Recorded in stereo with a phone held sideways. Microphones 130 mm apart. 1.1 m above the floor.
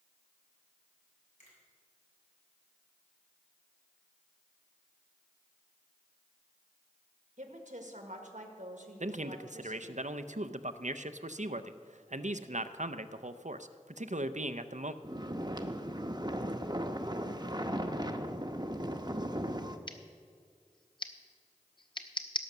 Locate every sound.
1.4 s a finger snap: 70° left (ahead or behind), 5 m
7.4 s a woman speaking: 75° right (ahead or behind), 1.6 m
9.0 s a man speaking: 70° right (ahead or behind), 0.6 m
15.0 s snoring: 35° right (ahead or behind), 0.7 m
19.9 s scissors: 40° left (ahead or behind), 0.8 m